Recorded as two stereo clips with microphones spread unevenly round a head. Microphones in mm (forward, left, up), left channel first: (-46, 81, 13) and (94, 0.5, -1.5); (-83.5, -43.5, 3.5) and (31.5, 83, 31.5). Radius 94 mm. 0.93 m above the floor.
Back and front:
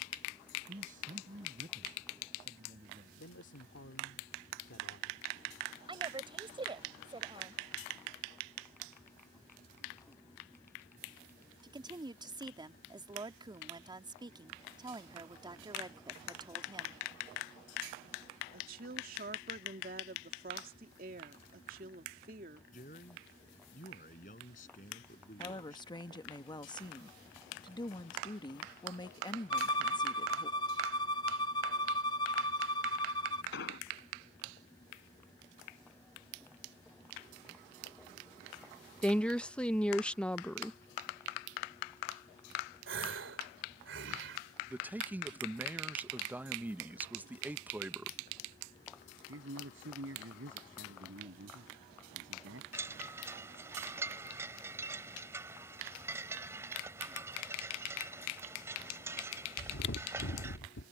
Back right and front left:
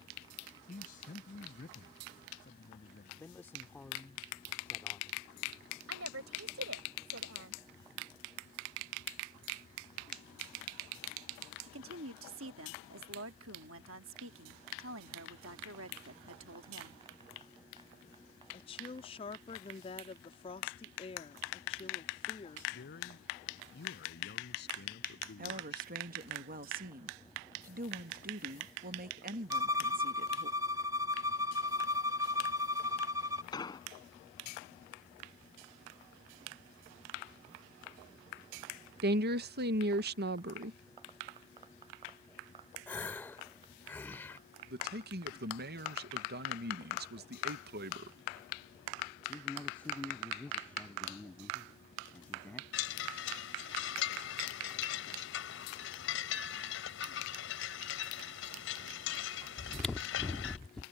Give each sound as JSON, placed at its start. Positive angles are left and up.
{"t": 0.7, "sound": "a man speaking", "azimuth_deg": -80}
{"t": 3.2, "sound": "a man speaking", "azimuth_deg": 150}
{"t": 5.9, "sound": "a woman speaking", "azimuth_deg": 30}
{"t": 11.6, "sound": "a woman speaking", "azimuth_deg": 30}
{"t": 18.5, "sound": "a woman speaking", "azimuth_deg": -75}
{"t": 22.7, "sound": "a man speaking", "azimuth_deg": -155}
{"t": 25.4, "sound": "a woman speaking", "azimuth_deg": 85}
{"t": 29.5, "sound": "a violin", "azimuth_deg": 115}
{"t": 33.5, "sound": "an explosion", "azimuth_deg": 160}
{"t": 39.0, "sound": "a woman speaking", "azimuth_deg": 65}
{"t": 42.9, "sound": "a gasp", "azimuth_deg": -50}
{"t": 44.7, "sound": "a man speaking", "azimuth_deg": 40}
{"t": 49.3, "sound": "a man speaking", "azimuth_deg": -50}
{"t": 52.7, "sound": "a chime", "azimuth_deg": -110}
{"t": 59.6, "sound": "chewing", "azimuth_deg": 140}